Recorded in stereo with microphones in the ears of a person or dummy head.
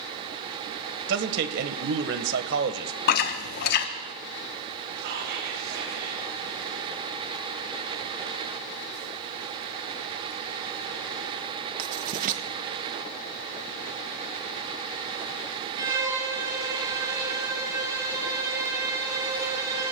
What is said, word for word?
It doesn't take any Ullerin psychologist.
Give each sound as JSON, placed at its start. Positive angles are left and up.
{"t": 1.1, "sound": "a man speaking", "side_deg": -60, "distance_m": 1.5}
{"t": 3.1, "sound": "chewing", "side_deg": 50, "distance_m": 1.0}
{"t": 5.0, "sound": "whispering", "side_deg": -60, "distance_m": 3.0}
{"t": 11.8, "sound": "writing", "side_deg": -45, "distance_m": 1.1}
{"t": 15.8, "sound": "a violin", "side_deg": -25, "distance_m": 3.0}